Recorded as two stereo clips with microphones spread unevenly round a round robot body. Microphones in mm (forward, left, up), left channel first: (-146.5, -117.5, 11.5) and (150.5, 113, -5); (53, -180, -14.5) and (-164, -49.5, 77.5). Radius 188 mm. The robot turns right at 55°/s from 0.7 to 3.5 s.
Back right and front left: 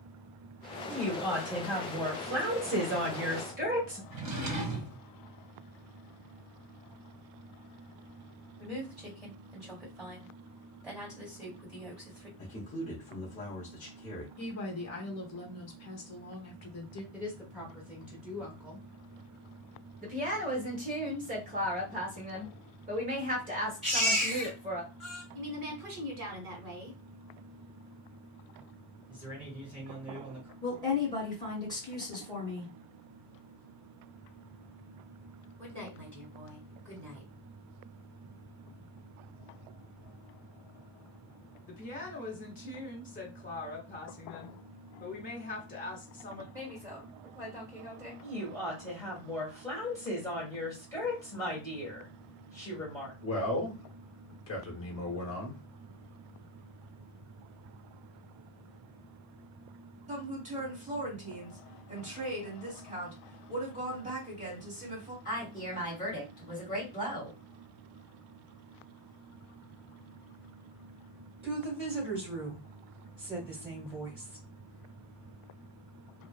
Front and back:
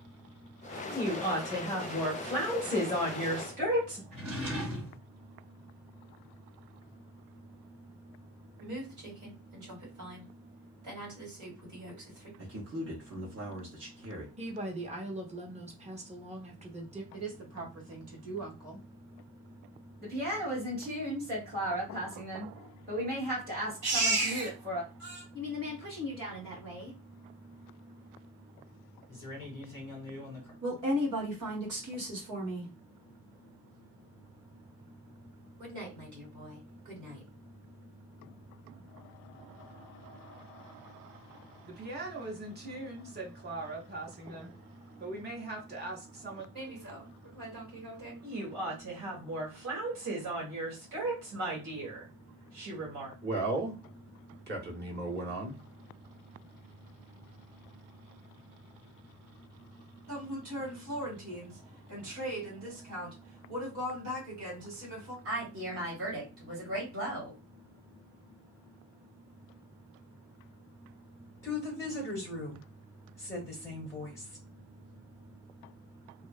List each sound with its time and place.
0.9 s a woman speaking: 65° right, 1.2 m; by 4.0 s 80° left, 1.2 m
4.1 s a drawer: 70° left, 1.5 m
8.6 s a woman speaking: 125° left, 1.7 m
12.4 s a man speaking: 165° left, 0.8 m
14.4 s a woman speaking: 130° right, 0.9 m
17.1 s a woman speaking: 120° left, 1.2 m
20.0 s a woman speaking: 85° left, 1.1 m
23.8 s a baby crying: 125° left, 1.4 m
25.3 s a woman speaking: 60° left, 1.4 m
29.1 s a man speaking: 40° right, 1.5 m
30.6 s a woman speaking: 140° left, 1.7 m
35.6 s a woman speaking: 130° left, 1.8 m
41.6 s a woman speaking: 170° right, 0.8 m
46.5 s a woman speaking: 115° left, 1.8 m
48.2 s a woman speaking: 135° left, 1.4 m
53.2 s a man speaking: 155° right, 1.0 m
60.1 s a woman speaking: 105° left, 1.6 m
65.2 s a woman speaking: 160° left, 1.5 m
71.4 s a woman speaking: 40° right, 1.2 m